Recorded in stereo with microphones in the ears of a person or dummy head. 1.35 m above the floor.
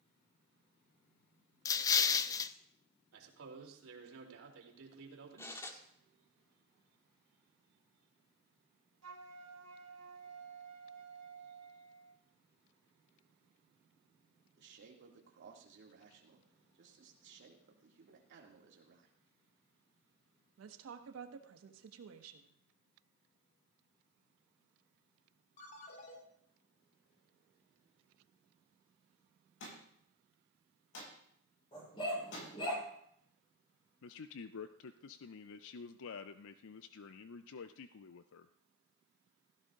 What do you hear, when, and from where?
1.6 s an explosion: 20° left (ahead or behind), 0.6 m
3.1 s a man speaking: 75° right (ahead or behind), 3 m
5.4 s cutlery clinking: 15° left (ahead or behind), 1.7 m
9.0 s a flute: 80° right, 1.5 m
14.6 s a man speaking: 60° right (ahead or behind), 2.5 m
20.6 s a woman speaking: 80° right, 1.5 m
25.6 s a ringtone: 40° left (ahead or behind), 3 m
29.6 s a thud: 75° left (ahead or behind), 9.5 m
31.7 s a dog barking: 25° left (ahead or behind), 9.5 m
34.0 s a man speaking: 70° left (ahead or behind), 0.5 m